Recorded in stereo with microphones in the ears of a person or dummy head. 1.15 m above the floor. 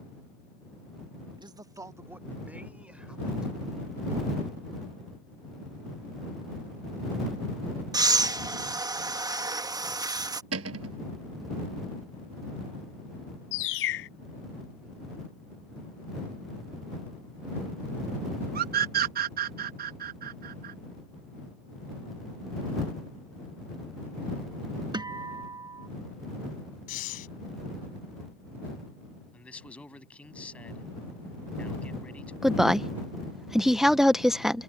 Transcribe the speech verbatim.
Just the thought of what may happen. Was over, the king said, "Now get ready to..." Goodbye. And he held out his hand,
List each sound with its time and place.
1.4 s a man speaking: 20° right (ahead or behind); by 3.9 s centre (ahead or behind)
7.9 s breathing: 15° right (ahead or behind)
10.5 s a cupboard door: 90° right
13.5 s a bird: 70° left (ahead or behind)
18.6 s a scream: 45° right (ahead or behind)
24.9 s a guitar: 20° right (ahead or behind)
26.9 s breathing: 45° left (ahead or behind)
29.3 s a man speaking: 5° left (ahead or behind)
32.4 s a woman speaking: centre (ahead or behind)